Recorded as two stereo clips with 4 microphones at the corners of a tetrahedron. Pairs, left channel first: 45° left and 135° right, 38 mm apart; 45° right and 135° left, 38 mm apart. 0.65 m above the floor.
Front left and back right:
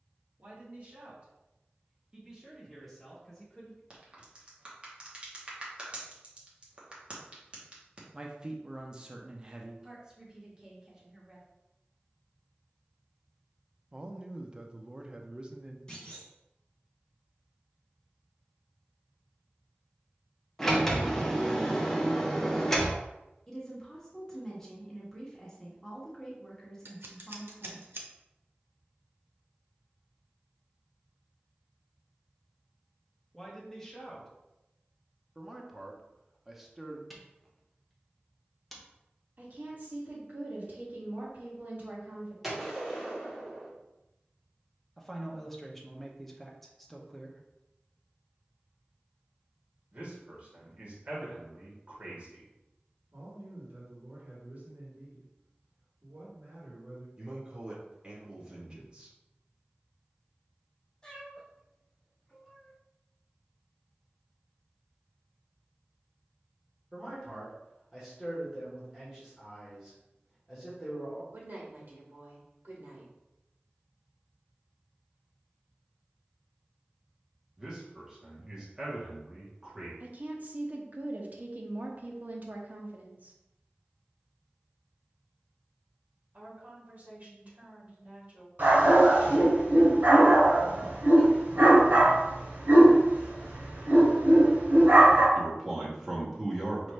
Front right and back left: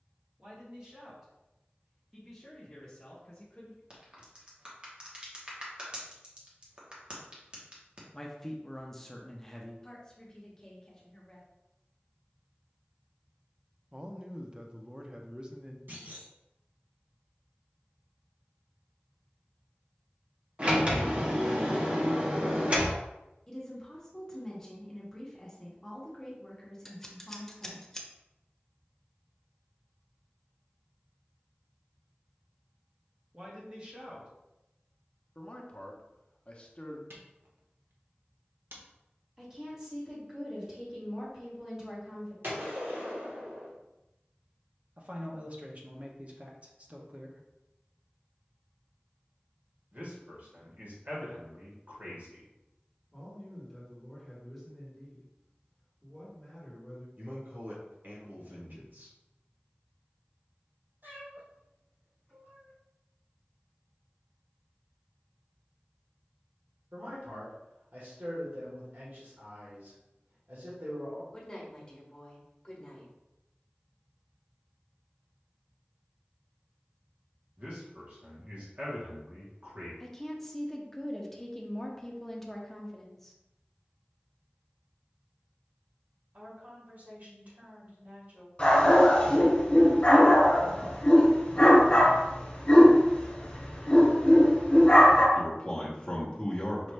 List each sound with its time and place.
0.4 s a man speaking: 160° right, 1.6 m; by 3.8 s 15° right, 1.2 m
3.9 s a crack: 170° right, 1.1 m
8.1 s a man speaking: 100° right, 0.5 m
9.8 s a woman speaking: 85° right, 1.2 m
13.9 s a man speaking: 170° right, 0.5 m
15.9 s a clunk: 115° left, 2 m
20.6 s a sliding door: 115° left, 0.9 m
23.5 s a woman speaking: 10° right, 1.1 m
26.9 s scissors: 125° right, 0.6 m
33.3 s a man speaking: 105° left, 1.0 m
35.4 s a man speaking: 55° right, 0.7 m
37.1 s a camera shutter: 135° left, 0.9 m
39.4 s a woman speaking: 145° right, 2.0 m
42.4 s a gunshot: 145° left, 1.4 m
45.0 s a man speaking: 125° left, 0.7 m
49.9 s a man speaking: 175° left, 1.9 m
53.1 s a man speaking: 130° right, 1.8 m
57.2 s a man speaking: 160° left, 1.4 m
61.0 s a cat meowing: 120° left, 2 m
66.9 s a man speaking: 145° left, 1.5 m
71.3 s a woman speaking: 110° right, 1.6 m
77.6 s a man speaking: 160° left, 1.1 m
80.0 s a woman speaking: 120° right, 0.7 m
86.3 s a woman speaking: straight behind, 2 m
88.6 s a dog barking: 110° right, 1.6 m
95.3 s a man speaking: 85° right, 0.9 m